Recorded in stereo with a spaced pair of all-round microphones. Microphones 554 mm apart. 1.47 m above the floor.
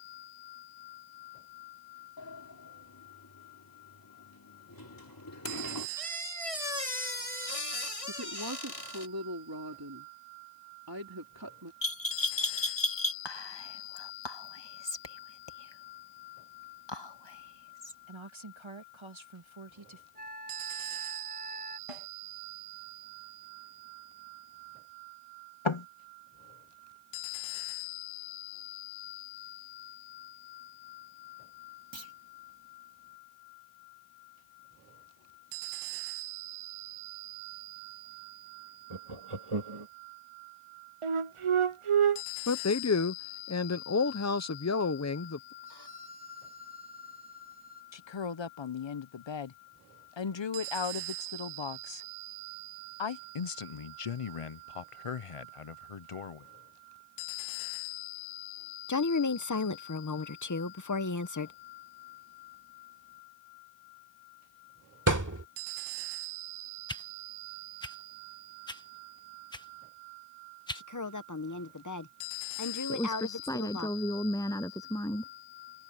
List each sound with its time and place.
2.2 s a sliding door: 40° left (ahead or behind)
6.0 s a squeak: 80° left
8.1 s a woman speaking: 40° right (ahead or behind)
11.8 s a bell: 50° left (ahead or behind)
13.2 s whispering: 50° left (ahead or behind)
18.1 s a woman speaking: 55° right (ahead or behind)
20.1 s a flute: 75° right (ahead or behind)
21.9 s a snare drum: 70° right (ahead or behind)
25.6 s knocking: 55° left (ahead or behind)
31.9 s a clunk: 50° right (ahead or behind)
38.9 s laughter: 65° right (ahead or behind)
41.0 s a flute: 65° right (ahead or behind)
42.5 s a man speaking: 30° left (ahead or behind)
45.6 s a violin: 45° left (ahead or behind)
47.9 s a woman speaking: 55° left (ahead or behind)
53.4 s a man speaking: 70° left (ahead or behind)
58.9 s a woman speaking: 35° left (ahead or behind)
65.1 s a thud: 35° right (ahead or behind)
66.9 s a whoosh: 10° left (ahead or behind)
70.8 s a woman speaking: 35° left (ahead or behind)
72.9 s a woman speaking: 5° left (ahead or behind)